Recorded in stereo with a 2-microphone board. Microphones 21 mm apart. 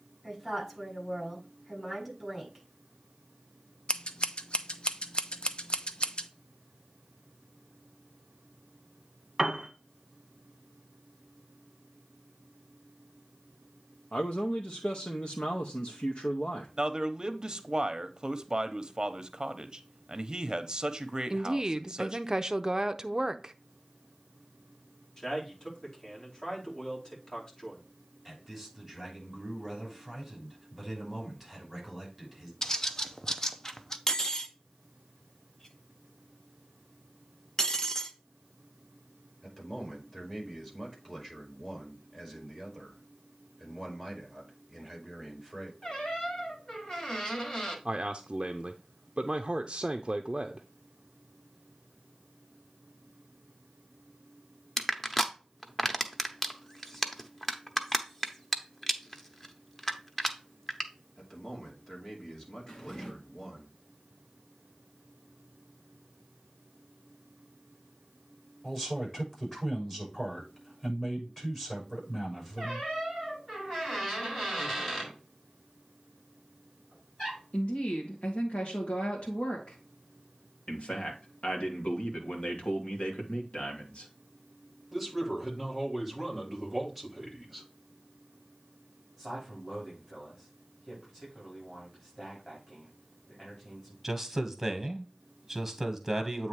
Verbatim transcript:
Her thoughts were in a whirl, her mind a blank. I was only discussing Miss Mallison's future life. Now there lived a squire close by to his father's cottage, and he had such a great Indeed, house. Indeed, such... I think I shall go out to work. Shaggy took the can and tried to oil Tik-Tok's joint. At this, the dragon grew rather frightened, but in a moment had recollected his... At the moment, there may be as much pleasure in one as in the other, and one might add, in Hibernian phrase. I asked lamely, but my heart sank like lead. At the moment, there may be as much pleasure in one. Also, I took the twins apart and made two separate men of them. Indeed, I think I shall go out to work. In fact, I didn't believe it when they told me they could make diamonds. This river had not always run under the vaults of Hades. Aside from loathing Phyllis, he had particularly wanted to stag that game and entertain some... Just as they, just as Daddy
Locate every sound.
0.2 s a woman speaking: centre (ahead or behind), 6 m
3.9 s scissors: 55° left (ahead or behind), 0.6 m
9.4 s a piano: 20° right (ahead or behind), 1.8 m
14.1 s a man speaking: 80° left, 0.8 m
16.8 s a man speaking: 25° right (ahead or behind), 0.8 m
21.3 s a woman speaking: 25° right (ahead or behind), 0.6 m
25.2 s a man speaking: 25° left (ahead or behind), 3 m
28.2 s a man speaking: centre (ahead or behind), 5.5 m
32.6 s a bird: 25° left (ahead or behind), 0.6 m
34.1 s cutlery clinking: 30° left (ahead or behind), 0.7 m
39.4 s a man speaking: 10° left (ahead or behind), 5 m
45.8 s a squeak: 40° left (ahead or behind), 1.4 m
47.9 s a man speaking: 35° right (ahead or behind), 0.5 m
54.8 s crushing: 20° left (ahead or behind), 0.9 m
61.2 s a man speaking: 20° left (ahead or behind), 2.5 m
62.7 s a drawer: 25° left (ahead or behind), 1.5 m
68.6 s a man speaking: 5° left (ahead or behind), 6 m
72.6 s a squeak: 20° left (ahead or behind), 4 m
77.5 s a woman speaking: 60° left (ahead or behind), 1.7 m
80.7 s a man speaking: 55° left (ahead or behind), 1.9 m
84.9 s a man speaking: 10° right (ahead or behind), 6.5 m
89.2 s a man speaking: centre (ahead or behind), 4 m
94.0 s a man speaking: 10° right (ahead or behind), 1.1 m